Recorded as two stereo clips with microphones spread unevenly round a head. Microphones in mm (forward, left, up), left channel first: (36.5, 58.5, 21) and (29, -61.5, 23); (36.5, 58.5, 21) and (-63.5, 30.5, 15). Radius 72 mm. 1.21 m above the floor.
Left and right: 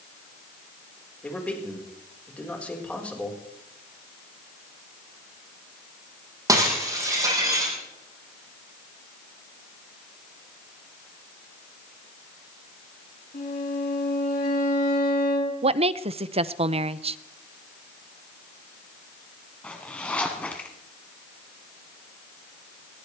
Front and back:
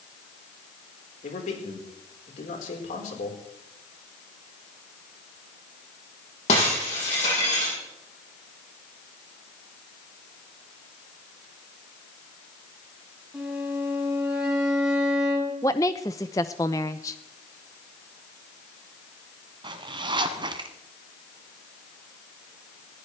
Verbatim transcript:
They were beaten. It did not seem possible. What makes a successful marriage?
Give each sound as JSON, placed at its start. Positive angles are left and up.
{"t": 1.2, "sound": "a man speaking", "azimuth_deg": 10, "distance_m": 4.5}
{"t": 6.5, "sound": "breaking glass", "azimuth_deg": -30, "distance_m": 7.0}
{"t": 13.3, "sound": "a violin", "azimuth_deg": 115, "distance_m": 8.0}
{"t": 15.6, "sound": "a woman speaking", "azimuth_deg": -55, "distance_m": 0.6}
{"t": 19.6, "sound": "a zipper", "azimuth_deg": 165, "distance_m": 1.5}